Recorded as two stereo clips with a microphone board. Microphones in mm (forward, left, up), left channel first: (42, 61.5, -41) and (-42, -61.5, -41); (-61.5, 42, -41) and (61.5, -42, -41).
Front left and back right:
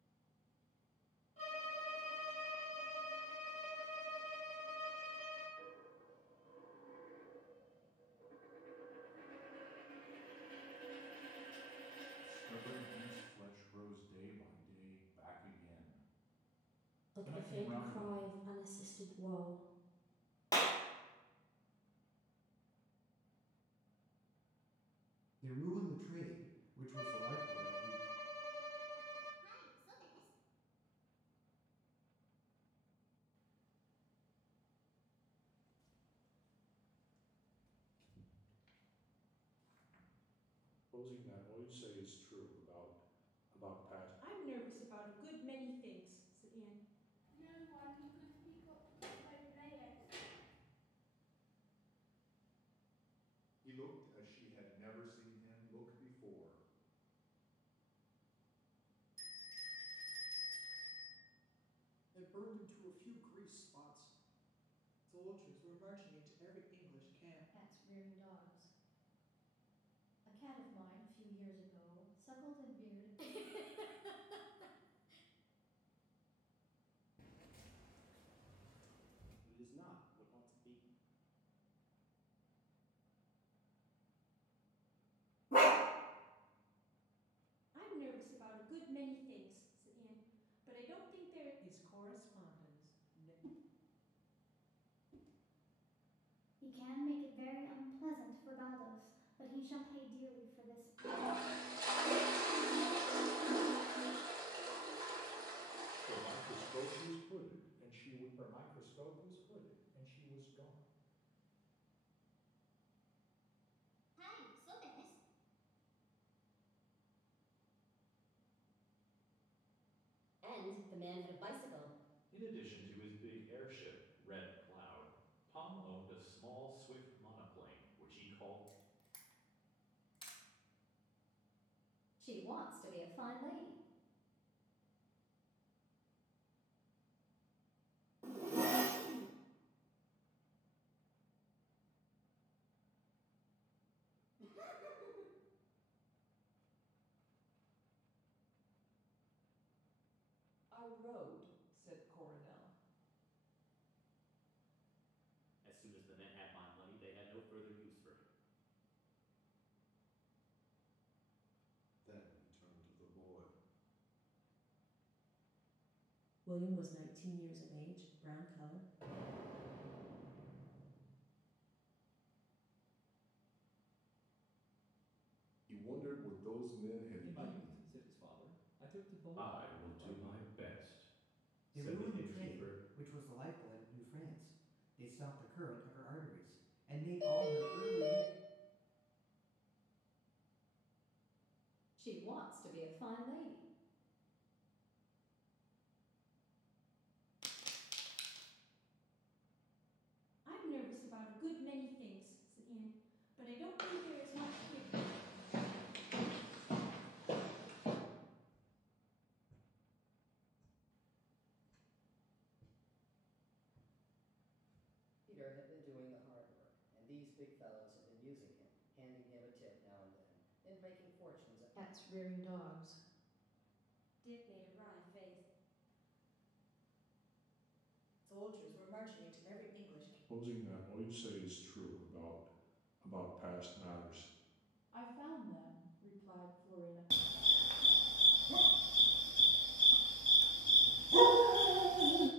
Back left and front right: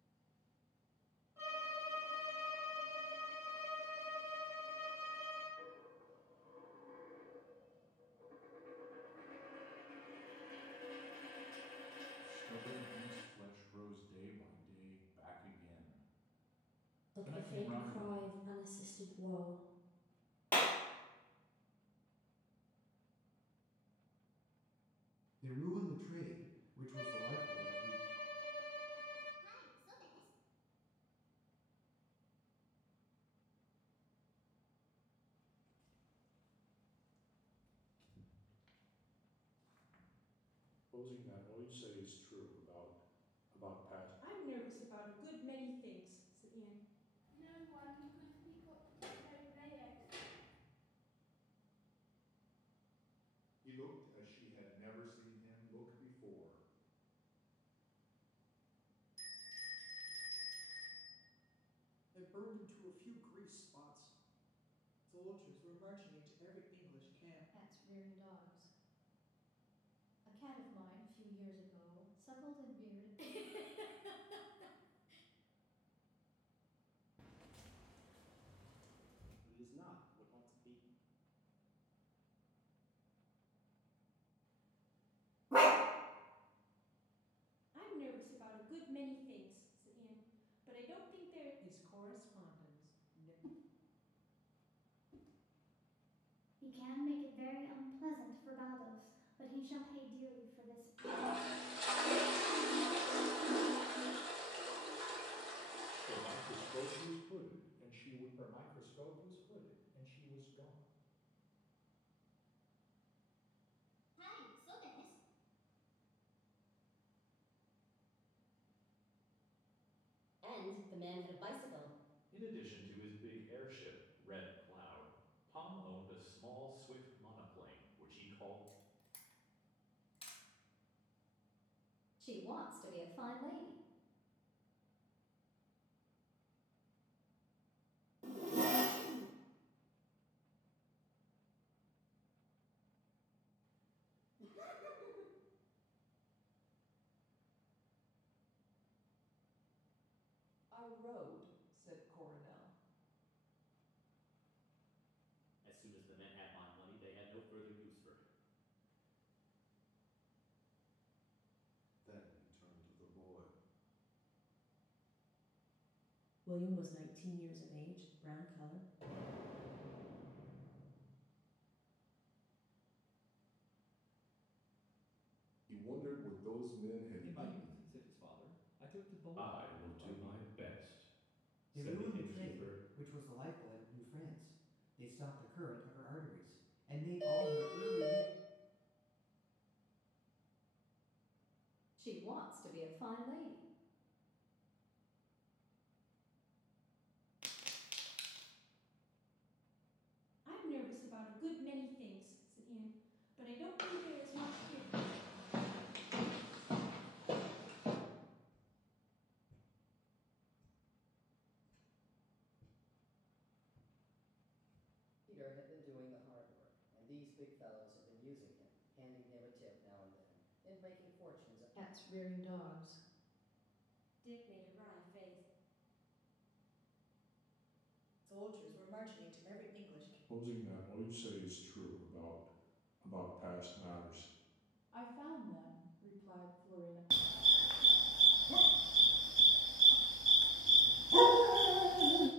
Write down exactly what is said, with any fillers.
Like a faint cry of unassisted woe. They ruined the tree, which was the lifeblood of the... Supposing that all you say is true about, about Pat. I'm nervous about a good many things, said Ian. No one, because we got to obey it. He looked as she had never seen him look before. It burned into a few grease spots. Soldiers were marching into every English camp. Cats rearing dogs. A cat of mine a few years ago suckled and reared. It is not what ought to be. I'm nervous about a good many things, said Ian, but I don't think there... His correspondence. He can make it very unpleasant for Baldos, but he shall pay dearly for this. Her microscope was hooded, and she would, her microscope was hooded, and she was gone. Hi, so this. And the man had a bicycle. In addition to his big airship, Red Cloud, Tom owned a small, swift monoplane, which he called... She wants to be a fine lady. A road, said Coronel. As soon as the men had my money, they had no further use for it. Then he turned to the boy. William was nineteen years of age, brown color. He wondered what those men had eaten. Said his father. I took the boat. I will do my best. They ruined the trade, which was the lifeblood of New France. They stopped the current of her arteries and made all her early. She wants to be a fine lady. I'm nervous about a good many things, said Ian, but I don't think there is much difference. Peter had been doing the hard work, and these big fellows had been using him, handing him a tip now and then, and making fortunes of cats rearing dogs. Dick made a wry face. Soldiers were marching into every English camp. Supposing that all you say is true about, about past matters. I found them, replied Florina.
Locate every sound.
1.4 s a violin: 35° left, 1.3 m
5.6 s a dropped coin: 35° left, 1.8 m
12.2 s a man speaking: 10° right, 2 m
17.1 s a woman speaking: 85° right, 1.9 m
20.5 s a clap: 85° left, 0.9 m
25.4 s a man speaking: 80° right, 1.6 m
26.9 s a violin: 110° left, 0.6 m
29.4 s a woman speaking: 20° left, 1.9 m
35.4 s footsteps: 140° left, 0.7 m; by 40.8 s 50° left, 3 m
40.9 s a man speaking: 75° left, 1.5 m
44.2 s a woman speaking: 120° left, 1.2 m
47.2 s a child speaking: 15° left, 1.9 m
53.6 s a man speaking: 100° left, 1.4 m
59.2 s a bell: 105° left, 1.8 m
62.1 s a woman speaking: 30° left, 1.3 m
65.1 s a woman speaking: 150° left, 1.7 m
67.5 s a woman speaking: 55° left, 1.8 m
73.2 s a giggle: 115° left, 1.2 m
77.2 s footsteps: 45° left, 0.5 m; by 79.3 s 60° left, 2 m
79.4 s a man speaking: 15° left, 1.6 m
85.5 s a dog barking: 45° left, 2 m
87.7 s a woman speaking: 90° right, 1.2 m
91.6 s a woman speaking: 55° left, 1.5 m
93.4 s a whoosh: 90° right, 0.9 m
96.6 s a woman speaking: 20° left, 1.1 m
101.0 s a toilet flushing: 70° right, 0.7 m
106.1 s a man speaking: 70° left, 1.4 m
108.4 s a man speaking: 105° left, 1.8 m
114.2 s a woman speaking: 140° left, 1.3 m
120.4 s a woman speaking: 55° right, 1.4 m
122.3 s a man speaking: 20° left, 1.9 m
128.7 s a camera shutter: 105° left, 0.8 m
132.2 s a woman speaking: 50° left, 1.9 m
138.2 s a zipper: 55° right, 0.5 m
144.4 s laughter: 175° left, 1.7 m
150.7 s a woman speaking: 55° right, 1.7 m
155.6 s a man speaking: 145° left, 1.7 m
162.0 s a man speaking: 70° left, 1.6 m
166.5 s a woman speaking: 150° right, 1.2 m
169.0 s an explosion: 130° left, 1.4 m
175.7 s a man speaking: 50° right, 1.1 m
177.2 s a man speaking: 155° right, 1.1 m
179.4 s a man speaking: 65° left, 1.9 m
181.7 s a man speaking: 60° right, 1.8 m
187.2 s a doorbell: 50° left, 1.5 m
192.0 s a woman speaking: 40° left, 1.6 m
197.4 s a pop: 40° left, 0.5 m
200.4 s a woman speaking: 55° left, 1.9 m
203.8 s footsteps: 105° left, 1.1 m; by 208.0 s 10° left, 2.5 m
208.5 s a whoosh: 150° left, 1.2 m
215.3 s a man speaking: 40° right, 1.7 m
221.8 s a woman speaking: 110° left, 1.4 m
224.2 s a woman speaking: 25° left, 1.8 m
228.3 s a woman speaking: 5° left, 1.8 m
230.3 s a man speaking: 165° left, 1.3 m
234.9 s a woman speaking: 50° left, 2 m
237.1 s a dog barking: 95° right, 0.8 m